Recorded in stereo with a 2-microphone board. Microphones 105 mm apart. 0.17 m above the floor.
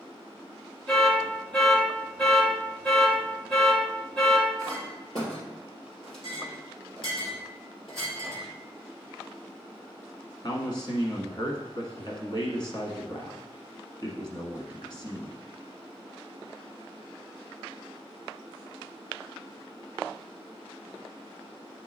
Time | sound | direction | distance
0.9 | an alarm | 10° left (ahead or behind) | 2.5 m
4.6 | a clink | 55° left (ahead or behind) | 3 m
10.4 | a man speaking | 45° left (ahead or behind) | 1.4 m